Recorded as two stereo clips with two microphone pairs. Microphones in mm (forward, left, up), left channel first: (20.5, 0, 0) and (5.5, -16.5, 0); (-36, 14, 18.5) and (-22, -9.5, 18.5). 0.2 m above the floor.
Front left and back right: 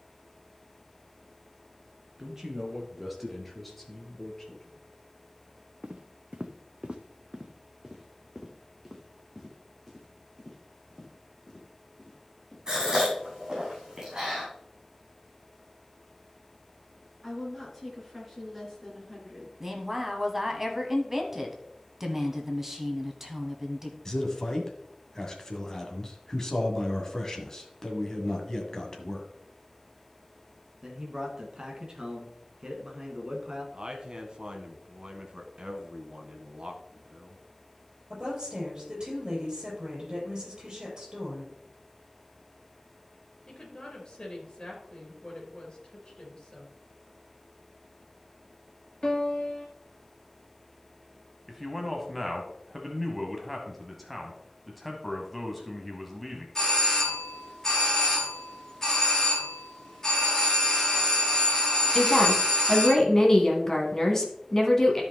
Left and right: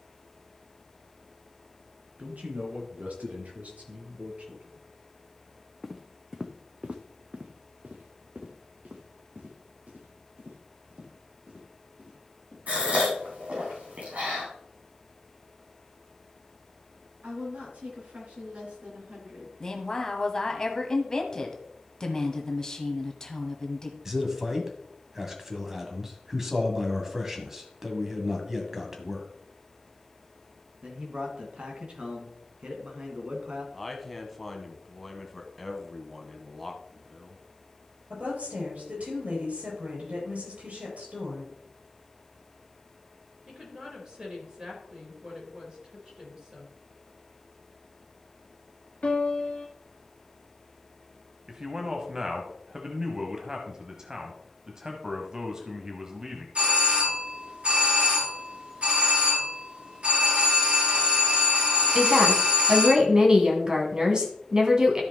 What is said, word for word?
Don't you know what vested interests mean, board children? I will not take a fraction less than a hundred. Then why was I ever invented? Demanded the machine in a tone of indignation. Is it a fight? Asked Phil Adams, who saw by our freshness that we had not yet got to work. Then he brought the package home, hid it behind the woodpile. I can't find employment for everyone in Lockville. Above stairs, the two ladies separated at Missus Touchette's door. He could not have said exactly what it was touched him so. If he went off now, heaven knew what would happen to the town, the temper of those whom he was leaving. In fact, a great many young gardeners never do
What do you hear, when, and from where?
2.2 s a man speaking: 70° right, 2.5 m; by 4.8 s 30° right, 3.5 m
5.8 s footsteps: 150° right, 1.0 m; by 12.6 s 45° right, 5 m
12.7 s a gasp: 85° right, 5 m
17.2 s a woman speaking: 50° right, 3 m
19.6 s a woman speaking: 160° left, 1.5 m
24.1 s a man speaking: 5° left, 1.6 m
30.8 s a man speaking: 95° right, 2 m
33.7 s a man speaking: 155° right, 1.4 m
38.1 s a woman speaking: 85° right, 4.5 m
43.5 s a woman speaking: 5° right, 3 m
49.0 s a piano: 85° left, 1.9 m
51.5 s a man speaking: 45° right, 1.2 m
56.5 s a doorbell: 25° right, 3.5 m
62.0 s a woman speaking: 15° right, 2 m